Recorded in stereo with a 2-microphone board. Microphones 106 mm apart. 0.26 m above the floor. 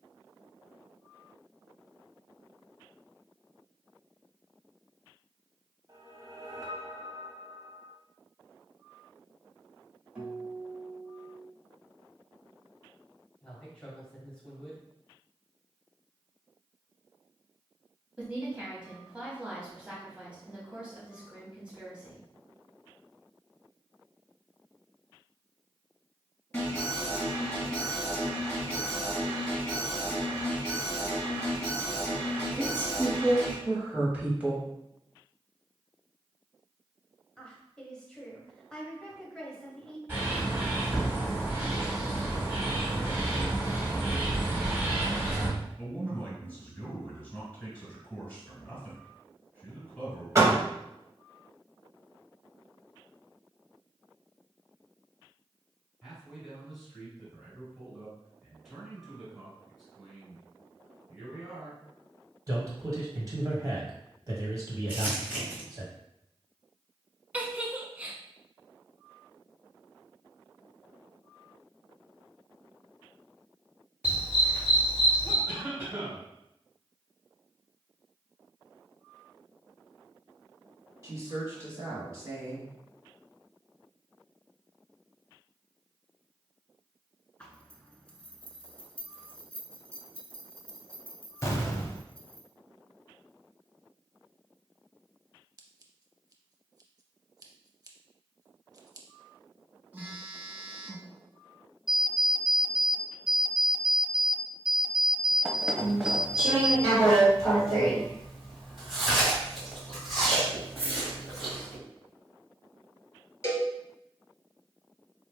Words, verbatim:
With Nina Carrington, five lives were sacrificed in the course of this grim conspiracy. It's people for her people. Ah, it is true. I regret the grace of the ancient. A woman like Missus Gilroy does not take such a course for nothing. She's a clever woman. Halfway down the street, the driver pulled up and, turning to the cop, exclaimed, "Here we are." "Don't put it into her head that there is to be a dance," said. She searched us out, saying, Chewing hour part three.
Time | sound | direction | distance
5.9 | a whoosh | 40° right (ahead or behind) | 0.9 m
10.2 | a guitar | 5° right (ahead or behind) | 1.7 m
13.4 | a man speaking | 10° left (ahead or behind) | 0.9 m
18.2 | a woman speaking | 10° right (ahead or behind) | 1.6 m
26.5 | an alarm | 15° left (ahead or behind) | 1.9 m
32.6 | a woman speaking | 15° right (ahead or behind) | 1.1 m
37.4 | a woman speaking | 10° left (ahead or behind) | 0.9 m
40.1 | a bird | 20° right (ahead or behind) | 2 m
45.8 | a man speaking | 15° left (ahead or behind) | 1.9 m
50.4 | a door slam | 30° right (ahead or behind) | 0.7 m
56.0 | a man speaking | 5° right (ahead or behind) | 1.9 m
62.5 | a man speaking | 35° right (ahead or behind) | 1.5 m
64.9 | crumpling | 20° right (ahead or behind) | 1.6 m
67.3 | a giggle | 15° right (ahead or behind) | 0.6 m
74.0 | a dog barking | 25° left (ahead or behind) | 1.3 m
75.5 | a cough | 25° right (ahead or behind) | 1.8 m
81.0 | a woman speaking | 30° right (ahead or behind) | 1.5 m
87.4 | a zipper | 10° left (ahead or behind) | 0.6 m
91.4 | an explosion | 30° left (ahead or behind) | 0.6 m
95.6 | scissors | 40° right (ahead or behind) | 0.5 m
99.9 | a phone buzzing | 20° right (ahead or behind) | 1.0 m
101.9 | an alarm clock | 5° right (ahead or behind) | 0.5 m
105.8 | chewing | centre (ahead or behind) | 1.6 m
110.8 | a whoosh | 20° right (ahead or behind) | 0.8 m
113.4 | a cowbell | 30° left (ahead or behind) | 1.3 m